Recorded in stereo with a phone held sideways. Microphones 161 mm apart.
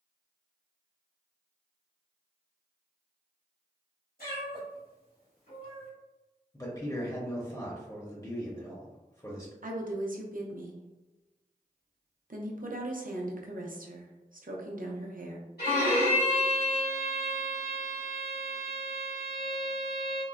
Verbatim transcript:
But Peter had no thought for the beauty of it all, for this. I will do as you bid me. Then he put out his hand and caressed her, stroking down her hair.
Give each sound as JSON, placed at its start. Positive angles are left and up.
{"t": 4.2, "sound": "a cat meowing", "side_deg": 75, "distance_m": 1.6}
{"t": 6.5, "sound": "a man speaking", "side_deg": 20, "distance_m": 0.7}
{"t": 9.6, "sound": "a woman speaking", "side_deg": -60, "distance_m": 0.6}
{"t": 15.6, "sound": "a violin", "side_deg": 80, "distance_m": 1.7}